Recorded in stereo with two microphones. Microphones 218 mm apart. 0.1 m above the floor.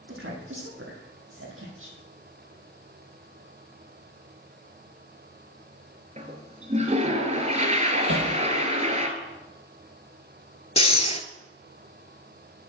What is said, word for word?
to track the slipper, said Ketch.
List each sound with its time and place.
0.1 s a woman speaking: 65° right (ahead or behind), 4 m; by 2.0 s 70° right (ahead or behind), 3.5 m
6.2 s a toilet flushing: 30° right (ahead or behind), 1.4 m
8.1 s hammering: 60° right (ahead or behind), 2 m
10.8 s breathing: 30° left (ahead or behind), 0.7 m